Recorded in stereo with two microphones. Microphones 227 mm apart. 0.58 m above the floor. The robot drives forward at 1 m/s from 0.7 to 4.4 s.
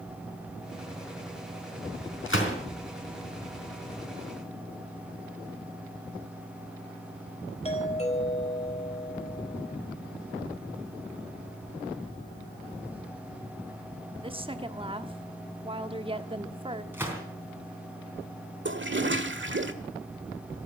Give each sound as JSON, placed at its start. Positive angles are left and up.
{"t": 2.3, "sound": "a gunshot", "side_deg": 65, "distance_m": 4.0}
{"t": 7.7, "sound": "a doorbell", "side_deg": 25, "distance_m": 3.5}
{"t": 14.2, "sound": "a woman speaking", "side_deg": -25, "distance_m": 1.0}
{"t": 16.9, "sound": "a gunshot", "side_deg": -10, "distance_m": 4.0}
{"t": 18.6, "sound": "a toilet flushing", "side_deg": -55, "distance_m": 1.4}